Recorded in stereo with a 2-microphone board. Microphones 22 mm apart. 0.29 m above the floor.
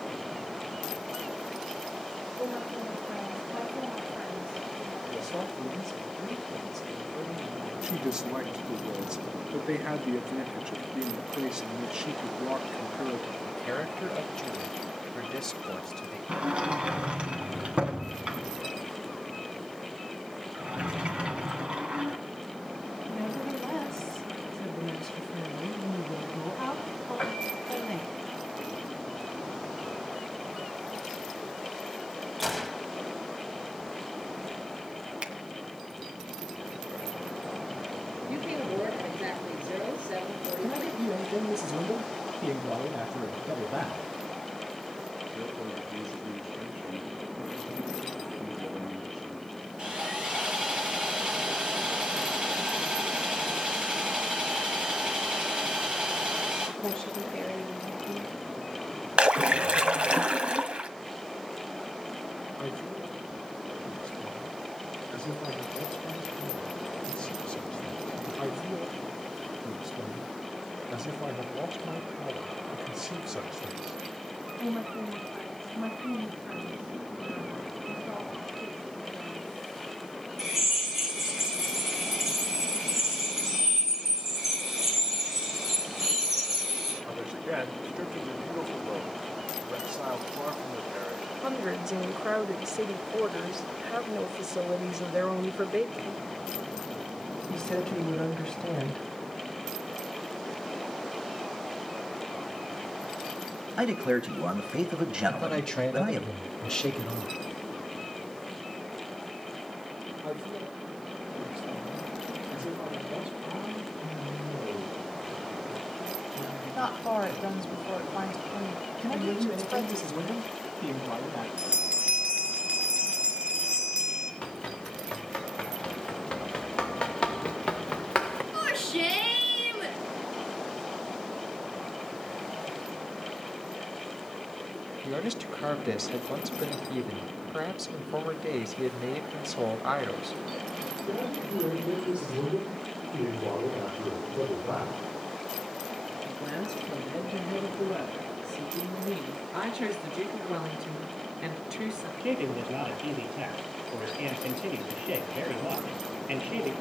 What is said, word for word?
She disliked the woods, but they had the advantage of being a place in which she could walk comparatively. Character of George, her discourse to the Nevertheless, said the master family, we will go out on the lake. Then Missus Wendell, he inquired after a double bow. What should we bury you? I do. As if I had just I feel, he explained, as if I had lost my power to conceive such things. Oh, my friend, my friend, Others again, stripping the beautiful road, exiled far from their parish. Hundreds in crowded city quarters have no facilities of their own for baking. He said he would understand. I declare to you on the faith of a gentleman that I tried that I have and shaken off. Not far it runs before it finds a point. Can I give you anything, Missus Wendell? He inquired that. The artist who carved this had once been a heathen. Perhaps in former days he had made and sold idols. He glanced from head to head of the letter, seeking the meaning. I chose the Duke of Wellington and Teresa. Shaving was not an easy task, for his hands continued to shake very much, and shaving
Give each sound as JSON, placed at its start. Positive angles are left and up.
{"t": 2.4, "sound": "a woman speaking", "side_deg": -30, "distance_m": 10.0}
{"t": 5.1, "sound": "a man speaking", "side_deg": 5, "distance_m": 8.0}
{"t": 7.8, "sound": "a man speaking", "side_deg": -35, "distance_m": 1.7}
{"t": 13.4, "sound": "a man speaking", "side_deg": 20, "distance_m": 1.4}
{"t": 16.3, "sound": "a sliding door", "side_deg": -45, "distance_m": 2.5}
{"t": 23.1, "sound": "a woman speaking", "side_deg": 15, "distance_m": 2.5}
{"t": 27.2, "sound": "a piano", "side_deg": 55, "distance_m": 3.5}
{"t": 32.4, "sound": "a gunshot", "side_deg": 0, "distance_m": 0.9}
{"t": 35.2, "sound": "a finger snap", "side_deg": -50, "distance_m": 2.0}
{"t": 38.3, "sound": "a woman speaking", "side_deg": -60, "distance_m": 6.5}
{"t": 40.6, "sound": "a man speaking", "side_deg": -20, "distance_m": 4.5}
{"t": 45.3, "sound": "a man speaking", "side_deg": -5, "distance_m": 4.0}
{"t": 49.8, "sound": "sawing", "side_deg": -30, "distance_m": 7.5}
{"t": 56.8, "sound": "a woman speaking", "side_deg": 30, "distance_m": 6.5}
{"t": 59.2, "sound": "a splash", "side_deg": -55, "distance_m": 1.4}
{"t": 62.6, "sound": "a man speaking", "side_deg": 40, "distance_m": 3.5}
{"t": 68.4, "sound": "a man speaking", "side_deg": -15, "distance_m": 1.5}
{"t": 74.6, "sound": "a woman speaking", "side_deg": -25, "distance_m": 3.5}
{"t": 80.4, "sound": "a drill", "side_deg": -15, "distance_m": 9.5}
{"t": 87.0, "sound": "a man speaking", "side_deg": -50, "distance_m": 2.0}
{"t": 91.4, "sound": "a woman speaking", "side_deg": -20, "distance_m": 0.9}
{"t": 97.5, "sound": "a woman speaking", "side_deg": 30, "distance_m": 1.5}
{"t": 103.8, "sound": "a man speaking", "side_deg": -35, "distance_m": 1.7}
{"t": 105.3, "sound": "a man speaking", "side_deg": 20, "distance_m": 1.4}
{"t": 110.2, "sound": "a man speaking", "side_deg": -40, "distance_m": 8.5}
{"t": 113.4, "sound": "a man speaking", "side_deg": -30, "distance_m": 9.5}
{"t": 116.7, "sound": "a woman speaking", "side_deg": 25, "distance_m": 1.2}
{"t": 119.0, "sound": "a man speaking", "side_deg": 40, "distance_m": 2.0}
{"t": 121.6, "sound": "a bell", "side_deg": -75, "distance_m": 3.0}
{"t": 124.4, "sound": "running footsteps", "side_deg": 40, "distance_m": 4.5}
{"t": 128.5, "sound": "a shout", "side_deg": 15, "distance_m": 4.0}
{"t": 135.0, "sound": "a man speaking", "side_deg": -10, "distance_m": 1.3}
{"t": 141.0, "sound": "a man speaking", "side_deg": -50, "distance_m": 9.5}
{"t": 146.2, "sound": "a man speaking", "side_deg": 20, "distance_m": 5.0}
{"t": 149.5, "sound": "a woman speaking", "side_deg": -25, "distance_m": 4.0}
{"t": 152.2, "sound": "a man speaking", "side_deg": -60, "distance_m": 7.0}